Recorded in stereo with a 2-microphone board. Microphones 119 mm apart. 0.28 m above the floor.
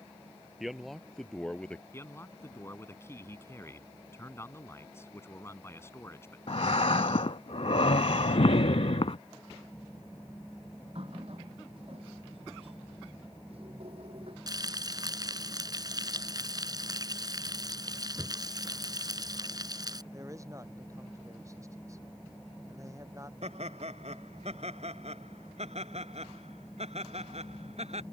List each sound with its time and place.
0.6 s a man speaking: centre (ahead or behind); by 1.8 s 10° left (ahead or behind)
1.9 s a man speaking: 25° left (ahead or behind)
6.5 s breathing: 60° left (ahead or behind)
10.9 s a running tap: 55° right (ahead or behind)
14.5 s frying: 35° right (ahead or behind)
20.1 s a man speaking: 30° right (ahead or behind)
23.4 s laughter: 70° right (ahead or behind)